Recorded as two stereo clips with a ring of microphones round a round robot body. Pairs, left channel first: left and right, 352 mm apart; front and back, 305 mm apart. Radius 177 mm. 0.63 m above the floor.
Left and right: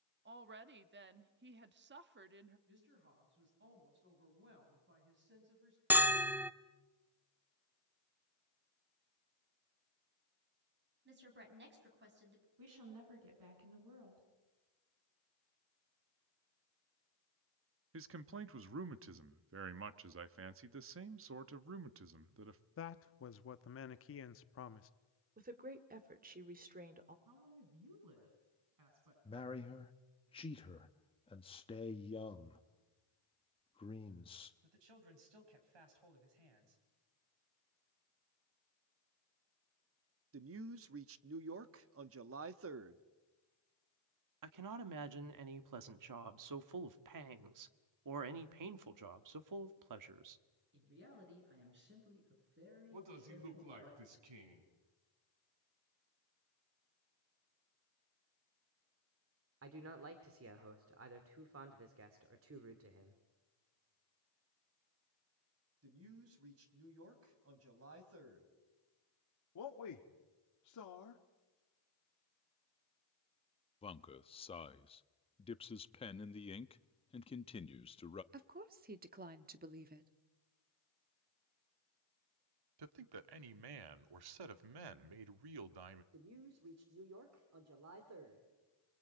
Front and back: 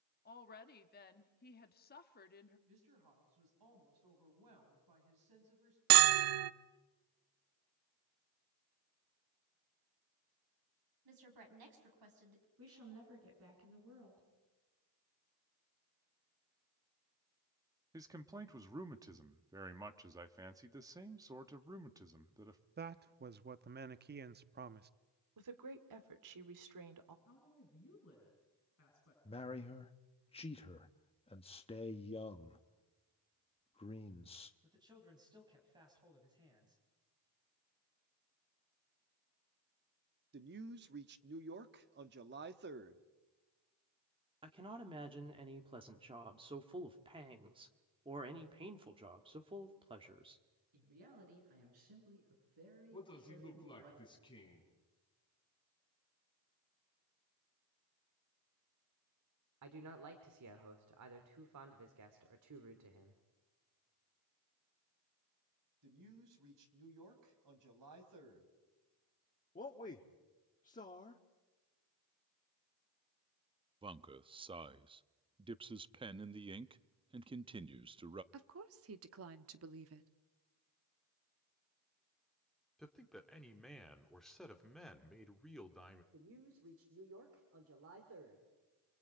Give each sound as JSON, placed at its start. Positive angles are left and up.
{"t": 0.2, "sound": "a woman speaking", "azimuth_deg": -45, "distance_m": 1.3}
{"t": 2.7, "sound": "a woman speaking", "azimuth_deg": -150, "distance_m": 5.5}
{"t": 5.9, "sound": "a bell", "azimuth_deg": -175, "distance_m": 0.7}
{"t": 11.1, "sound": "a woman speaking", "azimuth_deg": -150, "distance_m": 5.5}
{"t": 12.6, "sound": "a woman speaking", "azimuth_deg": -125, "distance_m": 8.0}
{"t": 17.9, "sound": "a man speaking", "azimuth_deg": -110, "distance_m": 1.0}
{"t": 22.8, "sound": "a man speaking", "azimuth_deg": 130, "distance_m": 0.8}
{"t": 25.4, "sound": "a woman speaking", "azimuth_deg": -155, "distance_m": 1.9}
{"t": 27.2, "sound": "a woman speaking", "azimuth_deg": -60, "distance_m": 6.0}
{"t": 29.2, "sound": "a man speaking", "azimuth_deg": 40, "distance_m": 0.9}
{"t": 34.6, "sound": "a man speaking", "azimuth_deg": -100, "distance_m": 5.0}
{"t": 40.3, "sound": "a man speaking", "azimuth_deg": -130, "distance_m": 0.9}
{"t": 44.4, "sound": "a woman speaking", "azimuth_deg": -110, "distance_m": 1.4}
{"t": 50.7, "sound": "a man speaking", "azimuth_deg": -150, "distance_m": 8.5}
{"t": 52.9, "sound": "a man speaking", "azimuth_deg": -75, "distance_m": 5.5}
{"t": 59.6, "sound": "a man speaking", "azimuth_deg": -140, "distance_m": 1.9}
{"t": 65.8, "sound": "a man speaking", "azimuth_deg": -140, "distance_m": 4.0}
{"t": 69.5, "sound": "a man speaking", "azimuth_deg": 60, "distance_m": 1.4}
{"t": 73.8, "sound": "a man speaking", "azimuth_deg": 135, "distance_m": 0.6}
{"t": 78.3, "sound": "a woman speaking", "azimuth_deg": -150, "distance_m": 1.0}
{"t": 82.8, "sound": "a man speaking", "azimuth_deg": -90, "distance_m": 1.3}
{"t": 86.1, "sound": "a man speaking", "azimuth_deg": -130, "distance_m": 2.5}